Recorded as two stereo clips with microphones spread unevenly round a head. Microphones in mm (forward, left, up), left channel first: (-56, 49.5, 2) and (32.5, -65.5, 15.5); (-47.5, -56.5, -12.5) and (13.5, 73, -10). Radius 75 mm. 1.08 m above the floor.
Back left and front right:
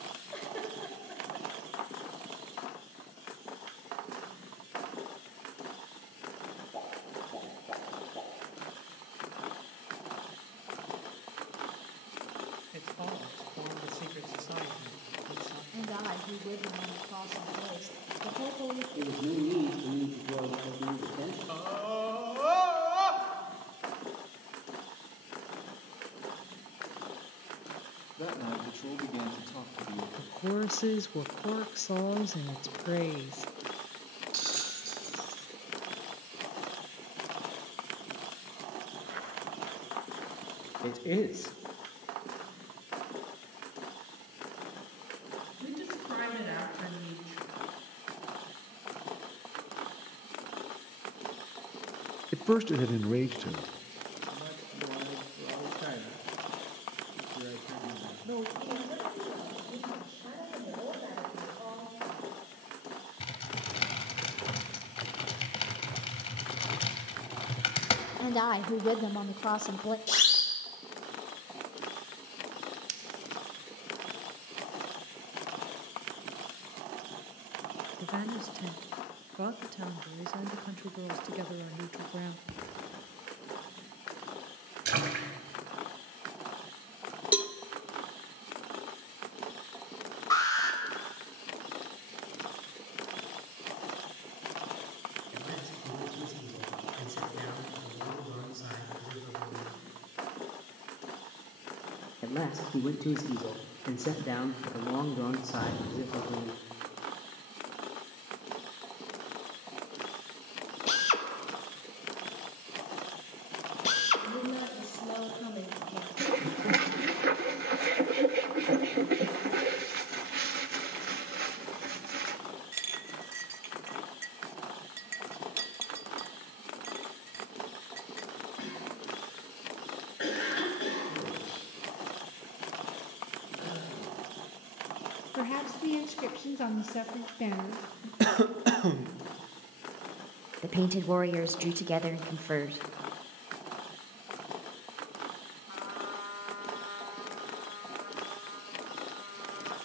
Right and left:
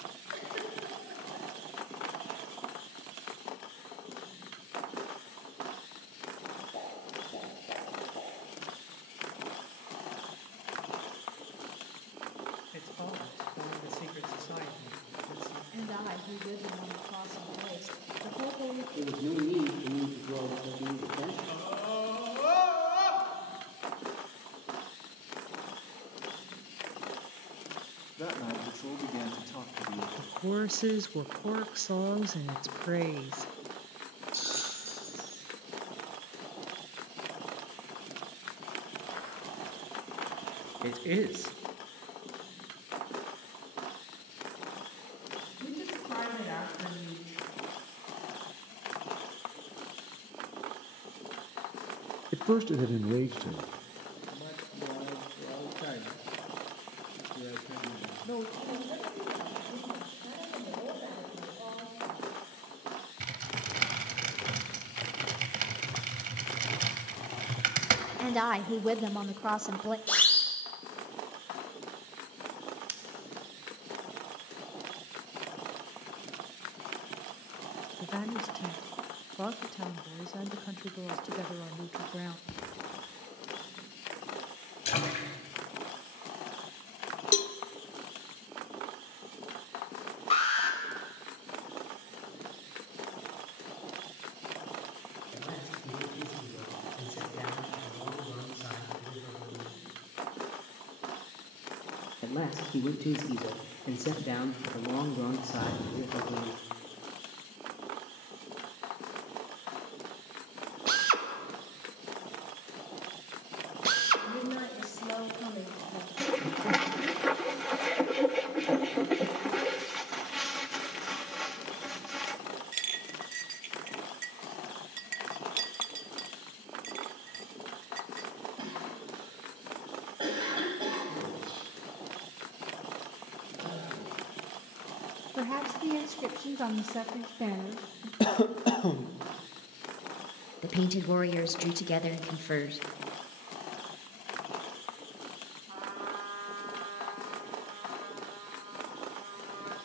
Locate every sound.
0.3 s a giggle: 45° left, 4.5 m
6.7 s a pop: 160° right, 10 m
12.7 s a man speaking: 85° right, 2.0 m
15.7 s a woman speaking: 15° left, 1.9 m
18.9 s a woman speaking: straight ahead, 2.5 m
21.5 s a scream: 140° right, 4.5 m
28.2 s a man speaking: straight behind, 1.9 m
30.2 s a woman speaking: 85° left, 0.5 m
34.3 s a bell: 10° right, 6 m
39.0 s footsteps: 40° right, 7.5 m
40.8 s a man speaking: 60° left, 0.9 m
45.6 s a woman speaking: 45° right, 7 m
52.3 s a man speaking: 55° left, 0.6 m
54.3 s a man speaking: 70° right, 1.6 m
58.6 s a woman speaking: 10° left, 5 m
63.2 s typing on a keyboard: 75° left, 1.4 m
68.2 s a woman speaking: 150° left, 0.7 m
70.1 s a siren: 165° left, 6.5 m
72.9 s scissors: 10° right, 1.0 m
78.0 s a woman speaking: 25° right, 0.9 m
82.5 s a splash: 65° right, 3 m
87.3 s a cowbell: 125° right, 0.9 m
90.3 s an alarm: 165° right, 4.5 m
95.3 s a man speaking: 40° right, 6 m
102.2 s a man speaking: 165° right, 1.4 m
105.6 s breathing: 175° right, 1.1 m
110.9 s a drill: 85° left, 1.4 m
114.2 s a woman speaking: straight behind, 2.5 m
116.2 s dishes clattering: 25° right, 0.9 m
122.7 s a clink: 25° left, 0.7 m
128.6 s a cough: 120° left, 8.5 m
135.4 s a woman speaking: 130° left, 1.0 m
138.2 s a cough: 55° right, 0.7 m
140.6 s a woman speaking: 130° right, 1.0 m
145.7 s a trumpet: 115° left, 6 m